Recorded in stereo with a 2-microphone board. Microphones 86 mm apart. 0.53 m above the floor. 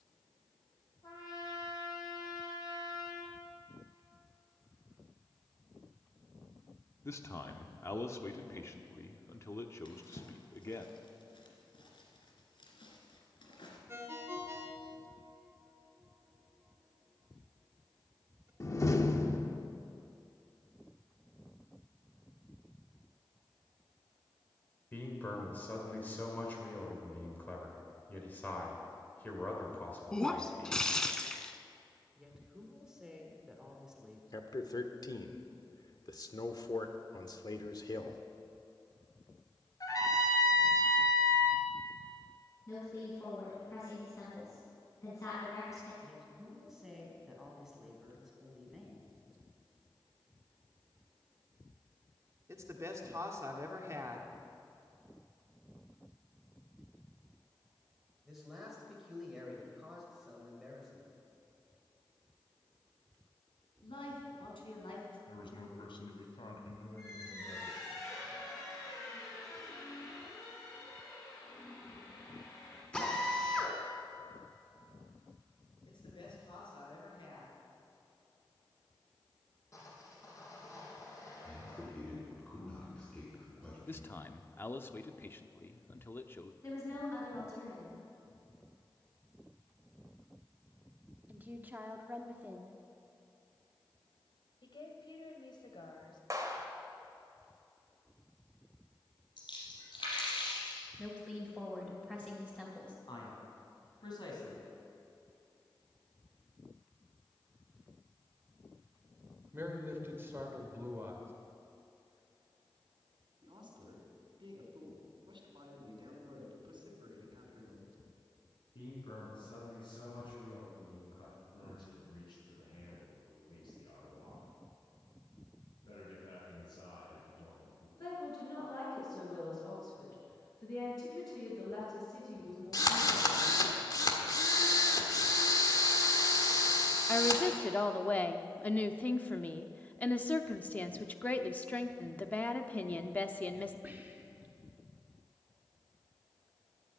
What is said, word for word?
This time, Alice waited patiently until it chose to speak again. Being burned was suddenly so much realer than being clever. Yet he sighed. Here were other possible ways. Yet who will say that all his labor... Chapter thirteen. The Snow Fort on Slater's Hill. Notes lean forward, pressing his temples. Then sat erect. Yet who will say that all his labor was wholly vain? It's the best toss I've ever had. This last peculiarity caused some embarrassment. Life ought to be life. There was no person who could find who knew anything about it. It's the best toss I've ever had. Anticipated but could not escape the question. This time, Alice waited patiently until it chose. There was no other alternative. And you, child, run within. He gave Peter and me cigars. Nope leaned forward, pressing his temples. I know. Precisely. Mary lifted startled blue eyes. Nostler, being a fool, rushed violently down the road, vociferating half realized. Being burned was suddenly so much realer than being clever. Words couldn't reach for the handle or face the outer lock. Better get back inside if you don't want to cool. Therefore do not like it so well as Oxford, for the antiquity of the latter city was more I resisted all the way, a new thing for me, and a circumstance which greatly strengthened the bad opinion Bessie and Miss...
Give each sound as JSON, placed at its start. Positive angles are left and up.
{"t": 1.0, "sound": "a trumpet", "side_deg": 50, "distance_m": 3.5}
{"t": 7.0, "sound": "a man speaking", "side_deg": 35, "distance_m": 1.1}
{"t": 9.8, "sound": "a drawer", "side_deg": 70, "distance_m": 2.5}
{"t": 13.9, "sound": "a ringtone", "side_deg": -25, "distance_m": 2.0}
{"t": 18.6, "sound": "a door slam", "side_deg": 40, "distance_m": 0.9}
{"t": 24.9, "sound": "a man speaking", "side_deg": 20, "distance_m": 2.5}
{"t": 30.1, "sound": "breaking glass", "side_deg": 5, "distance_m": 1.0}
{"t": 32.2, "sound": "a woman speaking", "side_deg": -10, "distance_m": 1.9}
{"t": 34.3, "sound": "a man speaking", "side_deg": 50, "distance_m": 1.2}
{"t": 39.8, "sound": "a trumpet", "side_deg": 45, "distance_m": 2.0}
{"t": 42.7, "sound": "a woman speaking", "side_deg": 40, "distance_m": 4.5}
{"t": 46.0, "sound": "a woman speaking", "side_deg": -5, "distance_m": 4.0}
{"t": 52.5, "sound": "a man speaking", "side_deg": -35, "distance_m": 1.6}
{"t": 58.2, "sound": "a man speaking", "side_deg": -5, "distance_m": 2.5}
{"t": 63.8, "sound": "a woman speaking", "side_deg": 80, "distance_m": 4.5}
{"t": 65.3, "sound": "a man speaking", "side_deg": 75, "distance_m": 2.5}
{"t": 67.0, "sound": "a squeak", "side_deg": 35, "distance_m": 4.0}
{"t": 72.9, "sound": "a drill", "side_deg": 15, "distance_m": 3.5}
{"t": 75.8, "sound": "a man speaking", "side_deg": 70, "distance_m": 6.5}
{"t": 79.7, "sound": "sawing", "side_deg": 40, "distance_m": 4.5}
{"t": 81.4, "sound": "a man speaking", "side_deg": 10, "distance_m": 6.5}
{"t": 83.9, "sound": "a man speaking", "side_deg": 25, "distance_m": 0.8}
{"t": 86.6, "sound": "a woman speaking", "side_deg": 35, "distance_m": 5.5}
{"t": 91.3, "sound": "a woman speaking", "side_deg": -20, "distance_m": 1.1}
{"t": 94.6, "sound": "a woman speaking", "side_deg": 65, "distance_m": 2.5}
{"t": 96.3, "sound": "a clap", "side_deg": -40, "distance_m": 2.0}
{"t": 99.4, "sound": "a splash", "side_deg": 65, "distance_m": 4.5}
{"t": 101.0, "sound": "a woman speaking", "side_deg": 15, "distance_m": 2.5}
{"t": 103.1, "sound": "a man speaking", "side_deg": 60, "distance_m": 4.0}
{"t": 109.5, "sound": "a man speaking", "side_deg": -30, "distance_m": 2.5}
{"t": 113.4, "sound": "a man speaking", "side_deg": -65, "distance_m": 4.0}
{"t": 118.8, "sound": "a man speaking", "side_deg": 75, "distance_m": 5.5}
{"t": 121.4, "sound": "a man speaking", "side_deg": 65, "distance_m": 7.0}
{"t": 128.0, "sound": "a woman speaking", "side_deg": 50, "distance_m": 6.5}
{"t": 132.7, "sound": "a drill", "side_deg": 45, "distance_m": 1.7}
{"t": 137.1, "sound": "a woman speaking", "side_deg": 20, "distance_m": 0.8}
{"t": 143.8, "sound": "whispering", "side_deg": -25, "distance_m": 1.6}